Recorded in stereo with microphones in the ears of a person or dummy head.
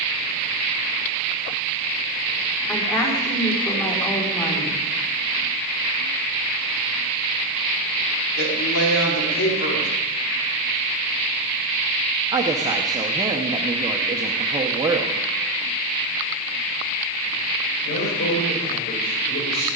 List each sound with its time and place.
2.7 s a woman speaking: 25° left (ahead or behind), 5.5 m
8.4 s a woman speaking: 85° left, 5 m
12.3 s a woman speaking: 15° right (ahead or behind), 1.1 m
17.9 s a man speaking: 75° left (ahead or behind), 6 m